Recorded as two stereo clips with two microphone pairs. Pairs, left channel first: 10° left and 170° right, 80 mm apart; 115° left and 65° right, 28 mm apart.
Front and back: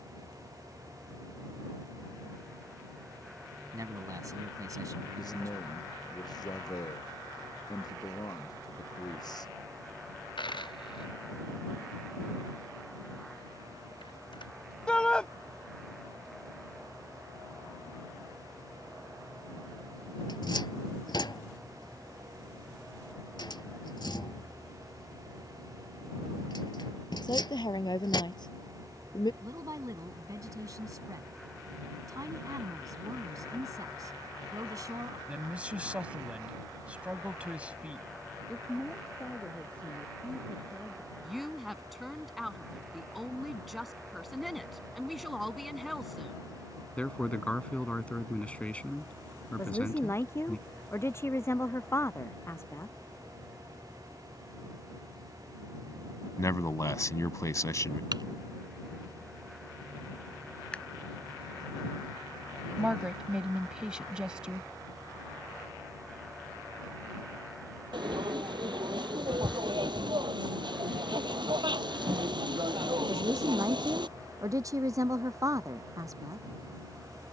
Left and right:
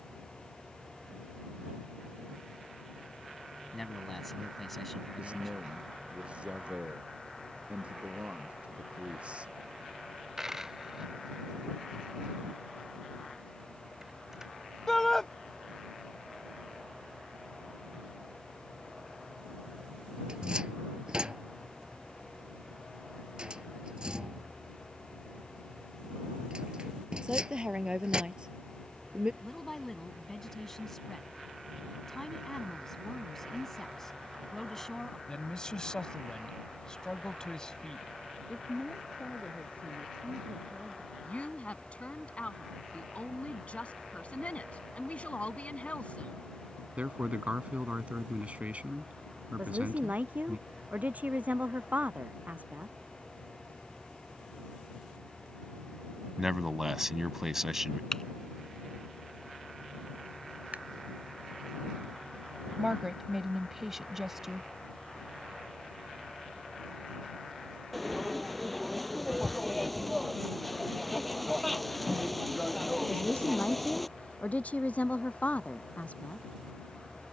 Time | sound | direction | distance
3.7 | a man speaking | 165° right | ?
5.2 | a man speaking | 25° right | ?
10.4 | a dropped coin | 5° left | ?
14.9 | a shout | 65° left | ?
20.3 | a cupboard door | 15° right | ?
27.2 | a woman speaking | 15° right | ?
29.4 | a woman speaking | 175° right | ?
35.3 | a man speaking | 130° left | ?
38.5 | a woman speaking | 80° left | ?
41.2 | a woman speaking | 100° left | ?
47.0 | a man speaking | 60° right | ?
49.6 | a woman speaking | 50° right | ?
56.4 | a man speaking | straight ahead | ?
58.1 | typing on a keyboard | 175° right | ?
60.7 | a finger snap | 65° right | ?
62.8 | a woman speaking | 120° right | ?
67.9 | frying | 160° right | ?
73.1 | a woman speaking | 145° left | ?